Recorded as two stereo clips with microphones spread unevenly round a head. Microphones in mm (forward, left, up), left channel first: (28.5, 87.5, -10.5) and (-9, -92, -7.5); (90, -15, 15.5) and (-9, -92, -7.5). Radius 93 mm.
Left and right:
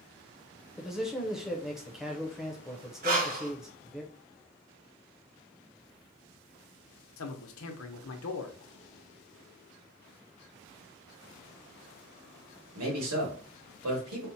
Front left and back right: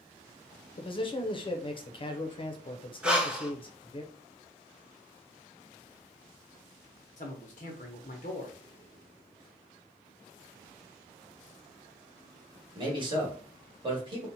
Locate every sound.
0.8 s a man speaking: 15° right, 0.7 m
3.0 s breathing: 55° right, 0.8 m
7.2 s a man speaking: 90° left, 0.7 m
12.8 s a man speaking: 95° right, 1.7 m